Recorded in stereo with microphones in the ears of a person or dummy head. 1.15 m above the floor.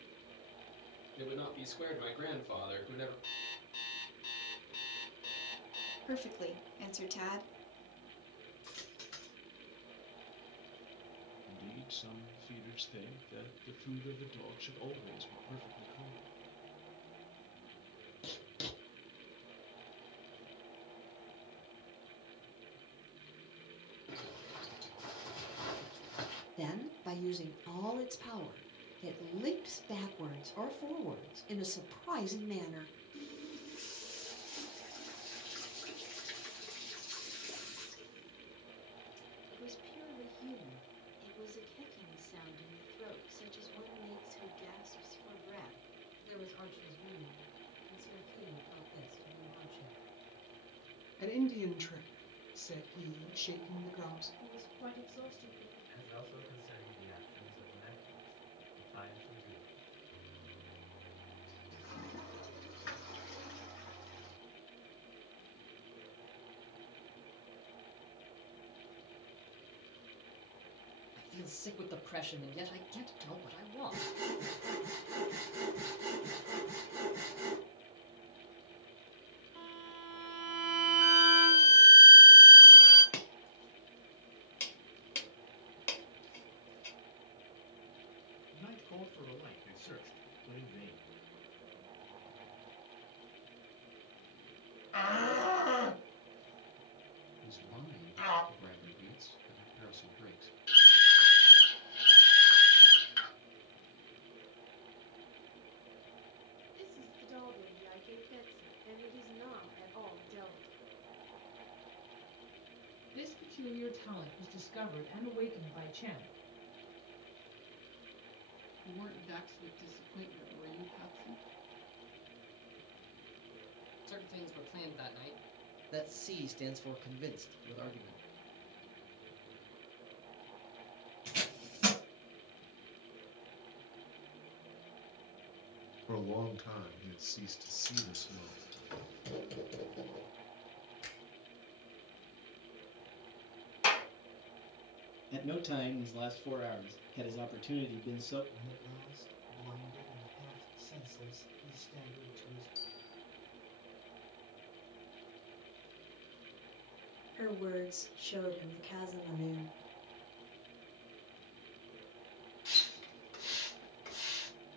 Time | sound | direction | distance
1.2 | a man speaking | 60° left (ahead or behind) | 1.7 m
3.2 | an alarm clock | 70° left (ahead or behind) | 1.5 m
6.1 | a woman speaking | 25° left (ahead or behind) | 0.5 m
8.6 | a dropped coin | 55° left (ahead or behind) | 1.1 m
11.5 | a man speaking | 25° left (ahead or behind) | 0.6 m
18.2 | writing | 25° left (ahead or behind) | 0.5 m
24.1 | a zipper | 20° left (ahead or behind) | 1.2 m
26.6 | a woman speaking | centre (ahead or behind) | 0.7 m
33.1 | a running tap | 60° left (ahead or behind) | 1.1 m
39.5 | a woman speaking | centre (ahead or behind) | 0.6 m
46.2 | a woman speaking | 60° left (ahead or behind) | 1.7 m
51.2 | a woman speaking | 15° left (ahead or behind) | 0.6 m
54.4 | a woman speaking | 35° left (ahead or behind) | 1.5 m
55.9 | a man speaking | 50° left (ahead or behind) | 1.8 m
60.1 | a toilet flushing | 60° left (ahead or behind) | 1.9 m
71.2 | a man speaking | 15° left (ahead or behind) | 0.6 m
73.9 | sawing | 15° right (ahead or behind) | 0.7 m
79.5 | a violin | centre (ahead or behind) | 1.1 m
81.0 | a violin | 45° left (ahead or behind) | 1.6 m
83.1 | chopping | 5° left (ahead or behind) | 0.6 m
88.5 | a man speaking | 80° left | 0.9 m
94.9 | a shout | 30° left (ahead or behind) | 1.0 m
97.4 | a man speaking | 10° left (ahead or behind) | 0.8 m
100.7 | a scream | 70° left (ahead or behind) | 0.9 m
106.8 | a woman speaking | 40° right (ahead or behind) | 0.6 m
113.1 | a woman speaking | 55° left (ahead or behind) | 1.9 m
118.8 | a woman speaking | 50° left (ahead or behind) | 1.7 m
124.1 | a man speaking | 65° left (ahead or behind) | 0.7 m
125.9 | a man speaking | 50° right (ahead or behind) | 0.5 m
131.2 | tape being pulled | 30° right (ahead or behind) | 1.2 m
136.1 | a man speaking | 80° left | 0.8 m
137.7 | writing | 55° left (ahead or behind) | 1.6 m
141.0 | a finger snap | 60° left (ahead or behind) | 1.5 m
143.8 | a clap | 70° left (ahead or behind) | 0.9 m
145.3 | a man speaking | 35° left (ahead or behind) | 1.2 m
148.5 | a man speaking | centre (ahead or behind) | 1.0 m
152.8 | a bell | 70° left (ahead or behind) | 1.3 m
157.4 | a woman speaking | 70° left (ahead or behind) | 1.3 m
162.7 | a splash | 50° left (ahead or behind) | 1.3 m